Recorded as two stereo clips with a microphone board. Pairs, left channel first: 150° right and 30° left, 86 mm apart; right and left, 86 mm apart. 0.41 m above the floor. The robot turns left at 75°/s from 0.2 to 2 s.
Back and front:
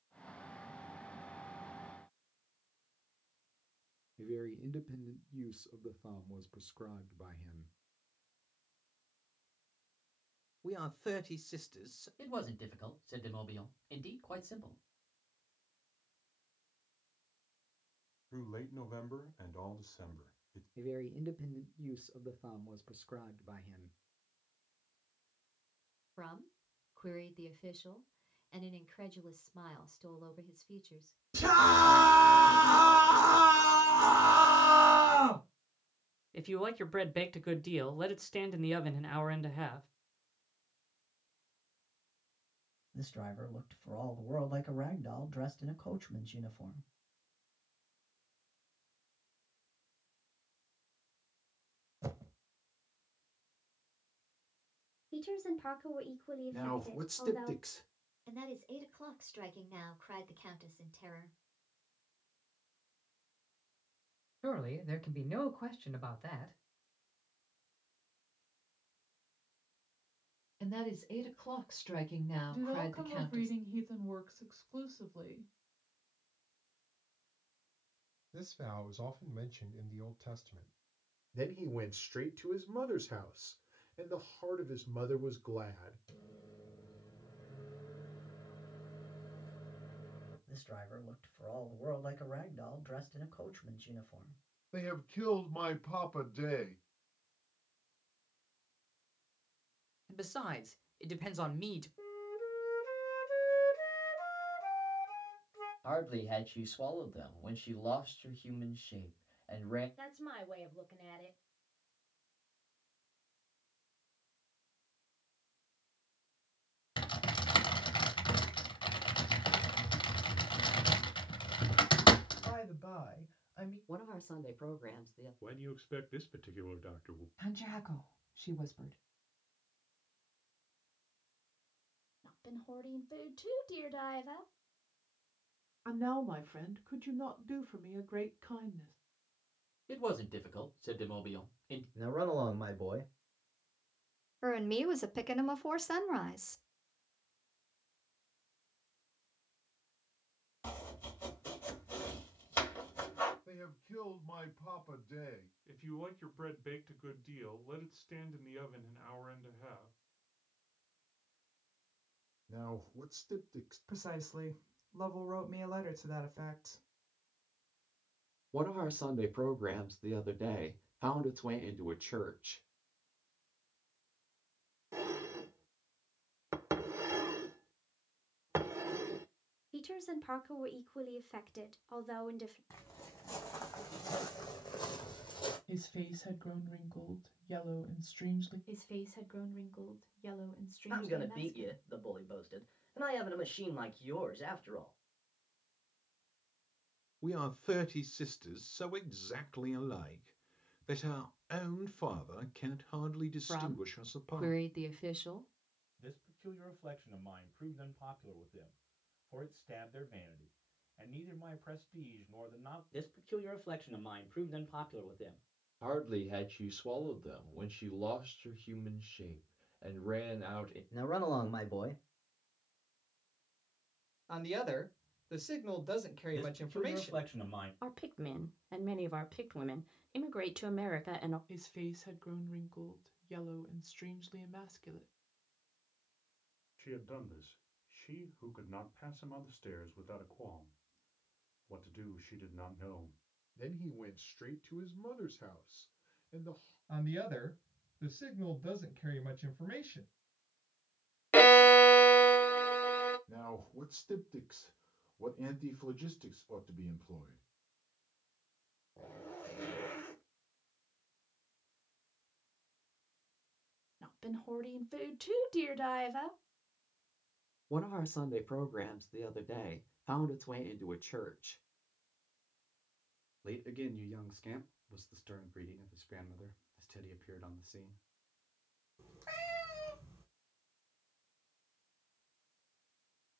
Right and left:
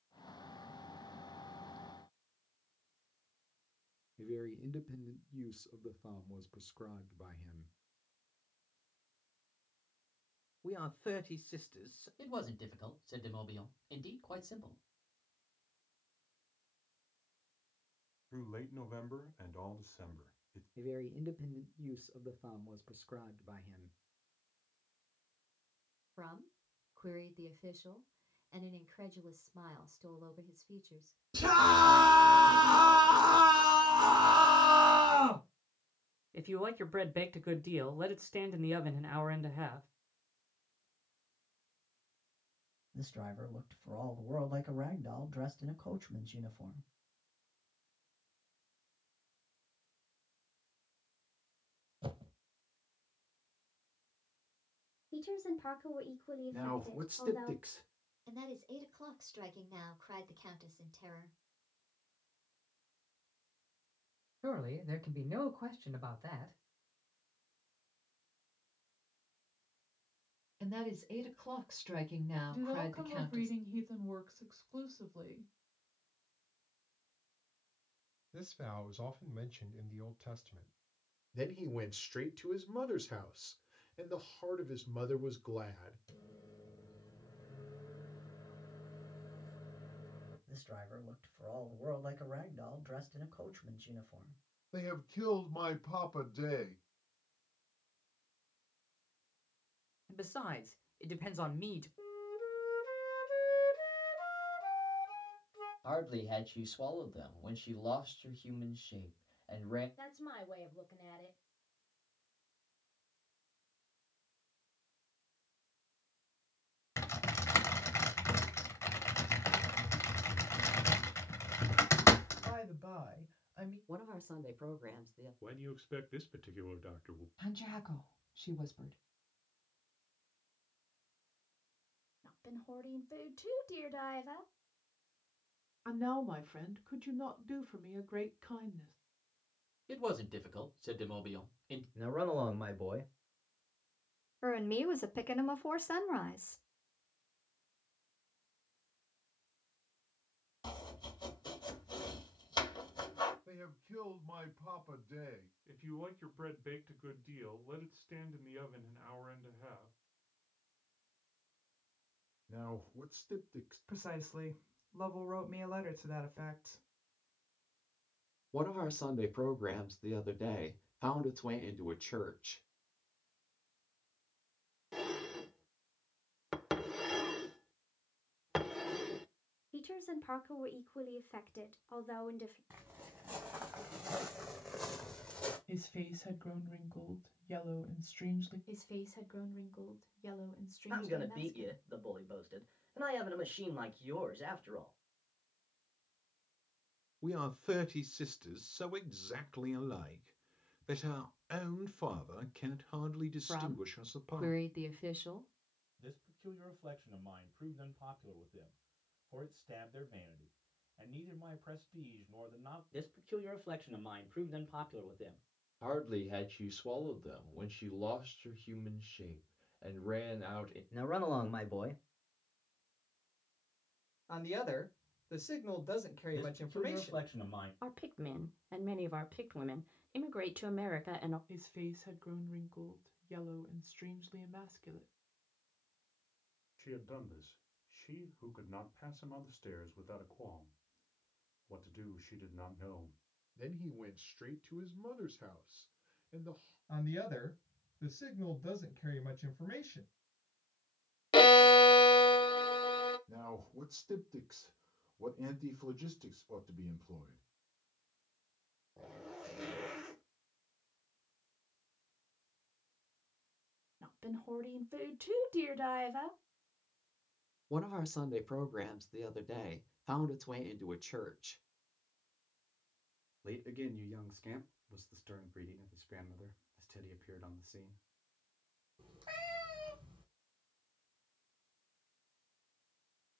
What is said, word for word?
A very independent use of the thumb was prescribed by him. We are thirty sisters. It wasn't difficult, said de Morbihan. Indeed, quite simple. Through late November and all December. It... A very independent use of the thumb was prescribed by him. From? Queried the official, and an incredulous smile stole over his features. If you like your bread baked a good deal, let it stand in the oven an hour and a half. This driver looked for all the world like a rag doll dressed in a coachman's uniform. Peters and Parker were equally affected. Now, what's styptics? And that is eight o'clock striking now, cried the Countess in terror. Surely there can be no question about that. And that is eight o'clock striking now, the cried the Countess. The outcome of reading heathen works exclusively. This vow is often mentioned in the Old Testament. Then he went straight to his mother's house, and the heart of his mother was glad. This driver looked for all the world like a rag doll dressed in a coachman's uniform. They have killed my Papa Day. And besides, it depends on me to... Hardly had she swallowed them when she lost her human shape and ran... That's my way of looking at it. By the by, I mean... One of our Sunday programs, the... When do you expect this particular doctor will... Jackal, she whispered. Not been hoarding food too, dear Diva. And now, my friend, could you not do for me a great kindness? It wasn't difficult, said de Morbihan. In... Now run along, my boy. Her and me was a picking 'em afore sunrise. They have killed my Papa Day. If you like your bread baked a good deal, let it stand in the oven an hour and a half. Now, what's styptics? Precisely. Lovell wrote me a letter to that effect. One of our Sunday programs the other day found its way into a church. Peters and Parker were equally affected, although in different... His face had grown wrinkled, yellow, and strangely... His face had grown wrinkled, yellow, and strangely... I'm gonna masculine. Beat you, the bully boasted. And I haven't a machine like yours, after all. We are thirty sisters so exactly alike that our own father can't hardly distinguish From? us apart. Queried the official. This peculiar reflection of mine proved unpopular with them, for it stabbed their vanity, and neither my prestige nor the not... This peculiar reflection of mine proved unpopular with them. Hardly had she swallowed them when she lost her human shape and ran out in... Now run along, my boy. On the other, the signal doesn't carry this much information. Reflection of mine. Our picked men, and many of our picked women, immigrate to America and... His face had grown wrinkled, yellow, and strangely emasculate. She had done this, she who could not pass him on the stairs without a qualm. What to do she did not know. Then he went straight to his mother's house, and the... On the other, the signal doesn't carry much information. Now, what styptics, what antiphlogistics ought to be employed? Not been hoarding food too, dear Diva. One of our Sunday programs the other day found its way into a church. Late again, you young scamp, was the stern greeting of his grandmother as Teddy appeared on the scene.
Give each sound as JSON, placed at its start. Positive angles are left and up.
{"t": 4.2, "sound": "a man speaking", "azimuth_deg": -20, "distance_m": 0.7}
{"t": 10.6, "sound": "a man speaking", "azimuth_deg": -65, "distance_m": 0.8}
{"t": 12.2, "sound": "a man speaking", "azimuth_deg": -90, "distance_m": 2.0}
{"t": 18.3, "sound": "a man speaking", "azimuth_deg": -140, "distance_m": 1.4}
{"t": 20.8, "sound": "a man speaking", "azimuth_deg": 70, "distance_m": 0.8}
{"t": 26.2, "sound": "a woman speaking", "azimuth_deg": 130, "distance_m": 1.1}
{"t": 31.3, "sound": "a scream", "azimuth_deg": 80, "distance_m": 2.0}
{"t": 36.3, "sound": "a man speaking", "azimuth_deg": 125, "distance_m": 0.9}
{"t": 42.9, "sound": "a man speaking", "azimuth_deg": 125, "distance_m": 2.0}
{"t": 52.0, "sound": "a whoosh", "azimuth_deg": 85, "distance_m": 0.6}
{"t": 55.1, "sound": "a woman speaking", "azimuth_deg": -75, "distance_m": 1.1}
{"t": 56.5, "sound": "a man speaking", "azimuth_deg": 125, "distance_m": 1.4}
{"t": 58.3, "sound": "a woman speaking", "azimuth_deg": 90, "distance_m": 1.5}
{"t": 64.4, "sound": "a man speaking", "azimuth_deg": 125, "distance_m": 1.9}
{"t": 70.6, "sound": "a woman speaking", "azimuth_deg": 150, "distance_m": 1.6}
{"t": 72.5, "sound": "a woman speaking", "azimuth_deg": 65, "distance_m": 1.6}
{"t": 78.3, "sound": "a man speaking", "azimuth_deg": 10, "distance_m": 1.2}
{"t": 81.3, "sound": "a man speaking", "azimuth_deg": -5, "distance_m": 1.3}
{"t": 86.1, "sound": "a microwave", "azimuth_deg": -120, "distance_m": 1.6}
{"t": 90.5, "sound": "a man speaking", "azimuth_deg": 150, "distance_m": 2.5}
{"t": 94.7, "sound": "a man speaking", "azimuth_deg": -80, "distance_m": 1.3}
{"t": 100.1, "sound": "a man speaking", "azimuth_deg": -55, "distance_m": 0.9}
{"t": 102.0, "sound": "a flute", "azimuth_deg": -110, "distance_m": 1.1}
{"t": 105.8, "sound": "a man speaking", "azimuth_deg": -90, "distance_m": 2.0}
{"t": 110.0, "sound": "a woman speaking", "azimuth_deg": -55, "distance_m": 1.3}
{"t": 117.0, "sound": "typing on a keyboard", "azimuth_deg": -145, "distance_m": 0.7}
{"t": 122.5, "sound": "a woman speaking", "azimuth_deg": 145, "distance_m": 2.5}
{"t": 123.9, "sound": "a woman speaking", "azimuth_deg": 145, "distance_m": 1.0}
{"t": 125.4, "sound": "a man speaking", "azimuth_deg": 165, "distance_m": 0.8}
{"t": 127.4, "sound": "a woman speaking", "azimuth_deg": -90, "distance_m": 2.5}
{"t": 132.2, "sound": "a woman speaking", "azimuth_deg": -135, "distance_m": 1.4}
{"t": 135.8, "sound": "a woman speaking", "azimuth_deg": 25, "distance_m": 1.0}
{"t": 139.9, "sound": "a man speaking", "azimuth_deg": 165, "distance_m": 1.4}
{"t": 141.9, "sound": "a man speaking", "azimuth_deg": 25, "distance_m": 1.1}
{"t": 144.4, "sound": "a woman speaking", "azimuth_deg": -70, "distance_m": 0.8}
{"t": 150.6, "sound": "chopping", "azimuth_deg": -90, "distance_m": 1.9}
{"t": 153.5, "sound": "a man speaking", "azimuth_deg": 135, "distance_m": 2.0}
{"t": 155.7, "sound": "a man speaking", "azimuth_deg": 110, "distance_m": 1.3}
{"t": 162.5, "sound": "a man speaking", "azimuth_deg": 35, "distance_m": 1.0}
{"t": 163.9, "sound": "a woman speaking", "azimuth_deg": 35, "distance_m": 1.4}
{"t": 168.5, "sound": "a woman speaking", "azimuth_deg": -25, "distance_m": 1.3}
{"t": 174.9, "sound": "dishes clattering", "azimuth_deg": 5, "distance_m": 0.5}
{"t": 179.7, "sound": "a woman speaking", "azimuth_deg": -55, "distance_m": 1.0}
{"t": 182.7, "sound": "footsteps", "azimuth_deg": 155, "distance_m": 2.0}
{"t": 185.7, "sound": "a woman speaking", "azimuth_deg": -145, "distance_m": 1.6}
{"t": 188.7, "sound": "a woman speaking", "azimuth_deg": -105, "distance_m": 1.5}
{"t": 190.9, "sound": "a man speaking", "azimuth_deg": 145, "distance_m": 1.6}
{"t": 197.2, "sound": "a man speaking", "azimuth_deg": 150, "distance_m": 0.8}
{"t": 203.5, "sound": "a woman speaking", "azimuth_deg": 75, "distance_m": 0.9}
{"t": 206.0, "sound": "a man speaking", "azimuth_deg": 95, "distance_m": 2.5}
{"t": 212.9, "sound": "a man speaking", "azimuth_deg": 145, "distance_m": 1.3}
{"t": 215.8, "sound": "a man speaking", "azimuth_deg": -20, "distance_m": 1.2}
{"t": 220.9, "sound": "a man speaking", "azimuth_deg": -160, "distance_m": 1.4}
{"t": 224.3, "sound": "a woman speaking", "azimuth_deg": -55, "distance_m": 1.5}
{"t": 226.3, "sound": "a man speaking", "azimuth_deg": -65, "distance_m": 2.0}
{"t": 227.8, "sound": "a woman speaking", "azimuth_deg": 85, "distance_m": 0.8}
{"t": 231.5, "sound": "a woman speaking", "azimuth_deg": 120, "distance_m": 1.0}
{"t": 236.8, "sound": "a man speaking", "azimuth_deg": -105, "distance_m": 1.4}
{"t": 243.6, "sound": "a man speaking", "azimuth_deg": 155, "distance_m": 0.9}
{"t": 246.9, "sound": "a woman speaking", "azimuth_deg": -35, "distance_m": 2.5}
{"t": 251.3, "sound": "a violin", "azimuth_deg": -85, "distance_m": 0.6}
{"t": 253.3, "sound": "a man speaking", "azimuth_deg": 90, "distance_m": 1.9}
{"t": 259.0, "sound": "a zipper", "azimuth_deg": 165, "distance_m": 1.1}
{"t": 264.0, "sound": "a woman speaking", "azimuth_deg": 120, "distance_m": 1.0}
{"t": 267.7, "sound": "a woman speaking", "azimuth_deg": -175, "distance_m": 0.8}
{"t": 273.4, "sound": "a man speaking", "azimuth_deg": 75, "distance_m": 1.4}
{"t": 279.0, "sound": "a cat meowing", "azimuth_deg": 90, "distance_m": 2.0}